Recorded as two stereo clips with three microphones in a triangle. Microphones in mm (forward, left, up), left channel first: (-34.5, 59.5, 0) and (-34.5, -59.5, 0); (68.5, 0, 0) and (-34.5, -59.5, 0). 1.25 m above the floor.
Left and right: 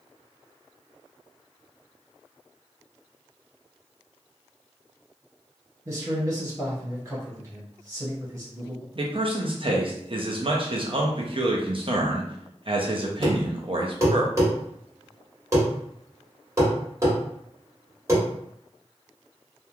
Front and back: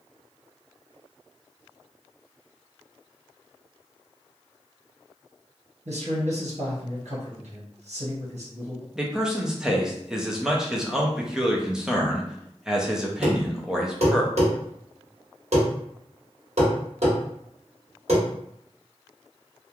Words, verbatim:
Mister and Missus Baffinett comforted him, sitting with his little... A person's taste is as much his own peculiar concern as his opinion or his purpose.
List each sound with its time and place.
5.8 s a man speaking: 150° right, 1.5 m
8.9 s a man speaking: 65° right, 0.6 m
13.2 s a thud: 155° right, 1.3 m